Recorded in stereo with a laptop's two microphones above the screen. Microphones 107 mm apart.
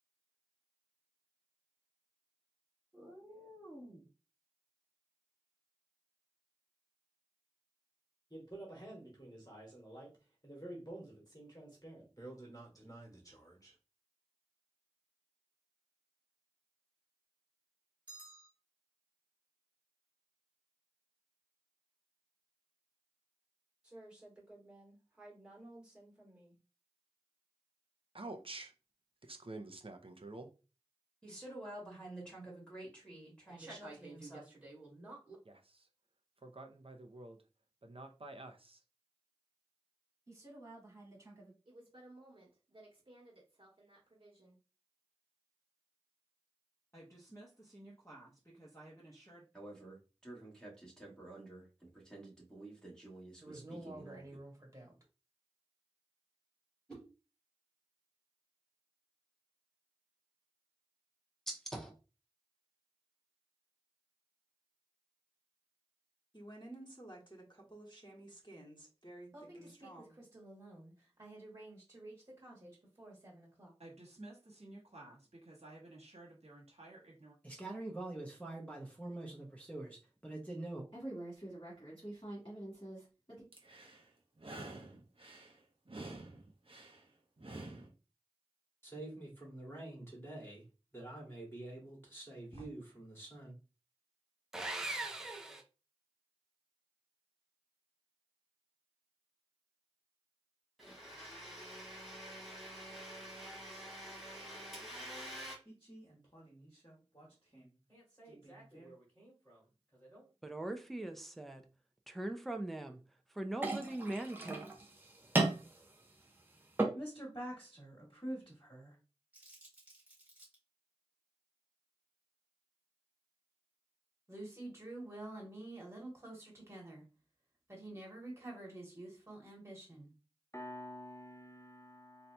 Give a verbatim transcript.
He had put up a hand between his eyes and the light, and the very bones of it seemed transparent. Beryl did not deny the charge. Sir, said the good man, hide none old sin from me. Ouch! Exclaimed the snapping turtle. He stood a while behind the trunk of a great tree, trying to shelter himself. Yesterday will not look. Yes, forgotten by the world, but not by us. He stood a while behind the trunk of a... It was but a moment that expanded itself in that provision. I have dismissed the senior class because I have been assured... However, Durham kept his temper under and pretended to believe that Julius was speaking... There was no longer any room for doubt. He went in and selected a couple of chamois skins, very thick and strong. Hoping to speak with Crystal alone, I had arranged to reach the cottage before seven o'clock. I've dismissed the senior class because I have been assured of their entire ignorance. A scattering volley was fired by the foremost of the pursuers, but it did no... Everywhere through the records, we find evidences that the... Save me from the rain today, that I may be able to save you from the sun. Peachy and Polynesia watched him. I can't say exactly where we came from, because I don't... But Orpheus said, turn from them, for no living man can... Mister Baxter approved of her. Lucy drew Will and me a little closer together, but he never recovered his youthful ambition.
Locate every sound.
2.9 s a cat meowing: centre (ahead or behind), 2 m; by 4.1 s 40° left (ahead or behind), 1.2 m
8.3 s a man speaking: 40° left (ahead or behind), 1.2 m
12.2 s a man speaking: 30° left (ahead or behind), 1.2 m
18.1 s a bell: 45° right (ahead or behind), 1.3 m
23.8 s a woman speaking: 10° right (ahead or behind), 2 m
28.1 s a man speaking: 55° right (ahead or behind), 0.6 m
31.2 s a woman speaking: 10° left (ahead or behind), 2.5 m
33.5 s a woman speaking: 10° right (ahead or behind), 2 m
35.5 s a man speaking: 60° right (ahead or behind), 0.5 m
40.3 s a woman speaking: 25° right (ahead or behind), 2 m
41.6 s a woman speaking: 55° right (ahead or behind), 1.3 m
46.9 s a woman speaking: 25° left (ahead or behind), 0.6 m
49.5 s a man speaking: 5° left (ahead or behind), 1.6 m
53.4 s a man speaking: 30° right (ahead or behind), 1.8 m
56.9 s a whoosh: 10° left (ahead or behind), 2.5 m
61.5 s a gunshot: 5° left (ahead or behind), 0.8 m
66.3 s a woman speaking: 45° left (ahead or behind), 1.1 m
69.3 s a woman speaking: 35° right (ahead or behind), 1.0 m
73.8 s a woman speaking: 75° right (ahead or behind), 1.4 m
77.4 s a man speaking: 10° left (ahead or behind), 0.6 m
80.9 s a woman speaking: 50° left (ahead or behind), 1.6 m
83.5 s breathing: 55° right (ahead or behind), 0.9 m
88.8 s a man speaking: 25° left (ahead or behind), 2 m
92.5 s writing: 60° left (ahead or behind), 1.1 m
94.5 s sawing: 5° right (ahead or behind), 0.6 m
100.8 s a blender: centre (ahead or behind), 1.8 m
105.7 s a man speaking: 45° left (ahead or behind), 1.2 m
107.9 s a man speaking: 20° left (ahead or behind), 2 m
110.4 s a woman speaking: 5° left (ahead or behind), 0.5 m
113.6 s a clink: 20° right (ahead or behind), 0.9 m
117.0 s a woman speaking: 50° left (ahead or behind), 1.2 m
119.3 s crumpling: 15° right (ahead or behind), 3 m
124.3 s a woman speaking: 25° right (ahead or behind), 1.1 m
130.5 s a piano: 30° left (ahead or behind), 0.5 m